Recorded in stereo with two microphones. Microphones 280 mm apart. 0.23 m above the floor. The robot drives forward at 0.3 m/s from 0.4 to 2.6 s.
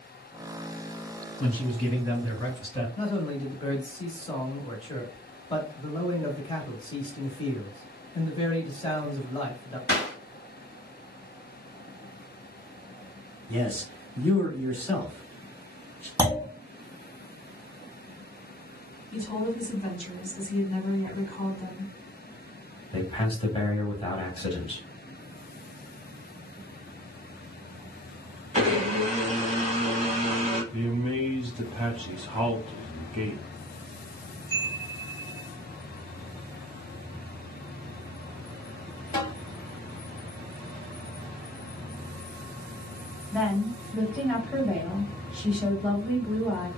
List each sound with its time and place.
1.4 s a man speaking: 25° left (ahead or behind), 2.0 m; by 2.9 s 20° left (ahead or behind), 2 m
3.0 s a man speaking: 20° left (ahead or behind), 1.0 m
9.9 s a clap: 35° left (ahead or behind), 1.6 m
13.5 s a man speaking: 10° left (ahead or behind), 1.0 m
16.2 s a clunk: 15° right (ahead or behind), 0.7 m
19.1 s a woman speaking: 20° left (ahead or behind), 2 m
22.9 s a man speaking: 20° left (ahead or behind), 1.0 m
28.6 s a blender: 25° right (ahead or behind), 0.9 m
30.7 s a man speaking: 20° right (ahead or behind), 1.0 m
34.5 s a chime: 10° left (ahead or behind), 1.8 m
39.1 s a snare drum: 15° left (ahead or behind), 1.1 m
43.3 s a woman speaking: 5° right (ahead or behind), 1.2 m